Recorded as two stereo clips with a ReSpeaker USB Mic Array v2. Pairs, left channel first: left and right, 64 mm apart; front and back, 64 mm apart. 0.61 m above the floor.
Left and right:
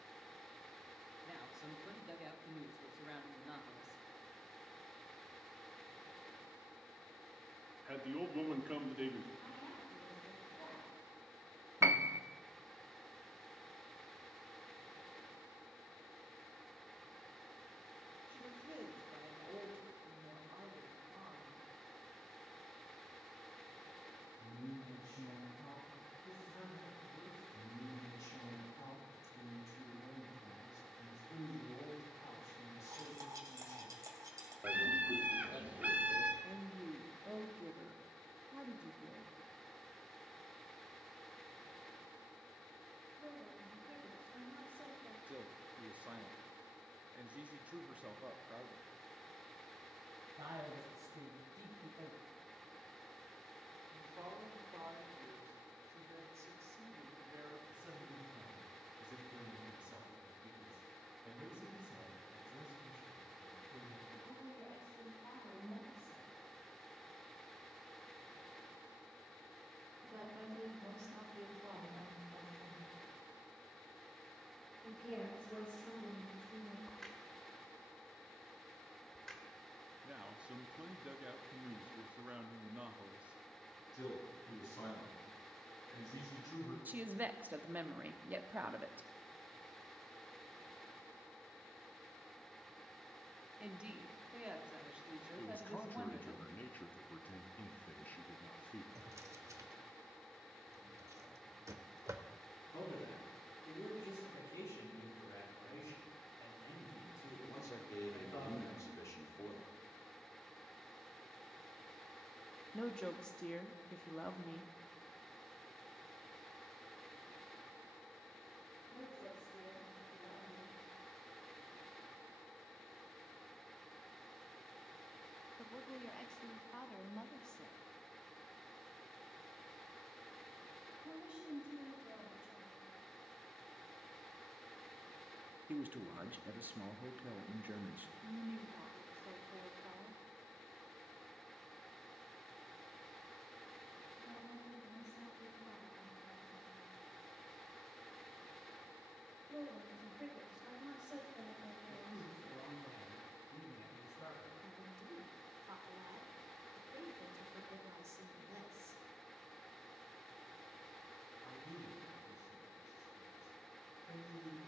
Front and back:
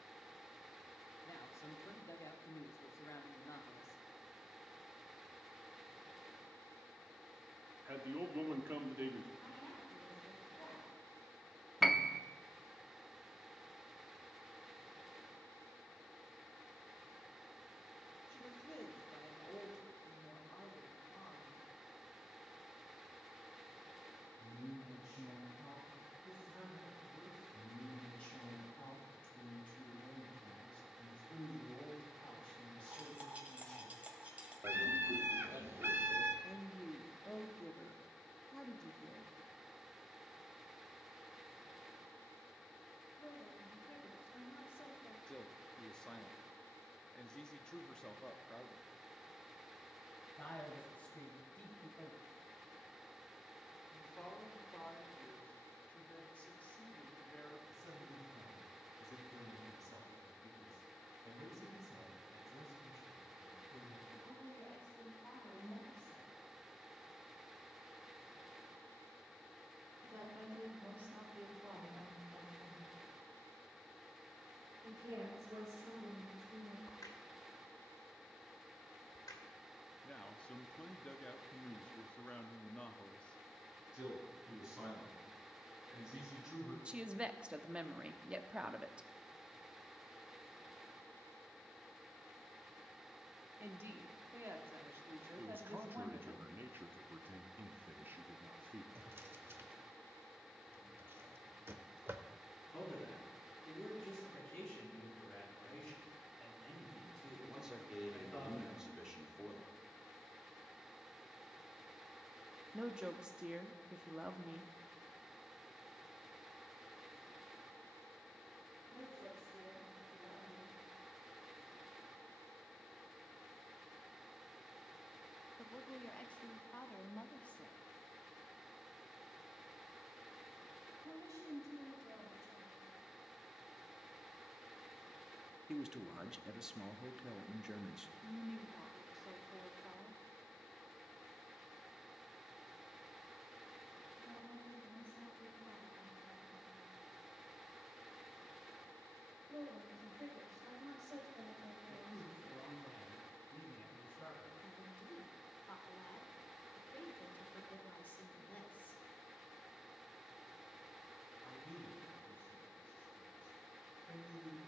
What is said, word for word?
Now, some fun dugout canoes will surround the Nautilus. Had the old woman come, David? She was hid by an old and more ardent pond. New Hampshire Alpha is Hamlet versus the New Hampshire Alpha twenty-two rainfalls and through the old house on the silver township. And you, oh giver, how did you give? River and crickets are not subject. Still, he is silent, and Zizi drew herself up proudly. Violets spin deep the oak. In the following five years, she had succeeded in bearing. He suddenly frowned, as if blaming himself for weakness, and raising his head, at first contrite and purring. Only your excellent father more so. That budget must not be applied on the platform. With care, his voice trembling between them. Now, some twenty dugout canoes were surrounding the Nautilus. Still, he was silent, and Zizi drew her. She is vexed at the memory, yet proud of it. Indeed, they had so much leisure it that it is contrary to her nature to pretend anything she did not feel. Over that, the word justification came for admiration, and envy too. Once I gave a balloon exhibition for them. No jokes, dear, if you love me. No jokes, dear, if you love me. But what will your excellent father and mother say? I wish them to well, child. He was to lodge at a small hotel in Germans. You need not look so full of pride. That budget must not be applied on the platform. Glowworms and crickets are not such bad like they cruised along land, leaving at least starboard. And indeed, Papa lad, the faithful to forbid my seeing this. Our leader, Mister Missus Phillips, can you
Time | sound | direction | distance
1.2 | a man speaking | 10° right | 1.1 m
7.8 | a man speaking | 150° right | 1.1 m
9.4 | a woman speaking | 60° left | 2.0 m
11.8 | a piano | 95° right | 0.5 m
18.3 | a woman speaking | 60° right | 1.6 m
24.4 | a man speaking | 105° left | 3 m
26.1 | a man speaking | 95° left | 4 m
27.5 | a man speaking | 70° left | 3.5 m
32.9 | cutlery clinking | 110° right | 1.8 m
34.6 | a scream | 145° right | 1.2 m
36.4 | a woman speaking | 65° right | 1.0 m
43.2 | a woman speaking | 40° right | 1.4 m
45.3 | a man speaking | 65° right | 0.6 m
50.4 | a man speaking | 60° right | 2.5 m
53.9 | a woman speaking | 65° right | 1.9 m
57.7 | a man speaking | 160° right | 4 m
64.1 | a woman speaking | 65° left | 5 m
70.0 | a woman speaking | 140° right | 2.5 m
74.8 | a woman speaking | 160° left | 2 m
76.9 | a crack | 10° left | 1.6 m
80.0 | a man speaking | 50° right | 0.6 m
83.9 | a man speaking | 105° left | 5.5 m
86.8 | a woman speaking | 120° right | 0.7 m
93.6 | a woman speaking | 155° right | 1.2 m
95.4 | a man speaking | 145° left | 0.8 m
99.0 | a drawer | 125° right | 0.8 m
102.7 | a man speaking | 80° left | 6 m
107.5 | a man speaking | 105° left | 1.8 m
112.7 | a woman speaking | 150° left | 0.7 m
118.9 | a woman speaking | 105° left | 4.5 m
125.6 | a woman speaking | 25° left | 0.6 m
131.0 | a woman speaking | 165° right | 4 m
135.7 | a man speaking | 110° right | 0.6 m
138.2 | a woman speaking | 90° right | 1.0 m
144.2 | a woman speaking | 125° left | 5.5 m
149.5 | a woman speaking | 165° right | 3 m
151.9 | a man speaking | 60° left | 5.5 m
154.6 | a woman speaking | 55° right | 1.4 m
161.4 | a man speaking | 65° left | 5 m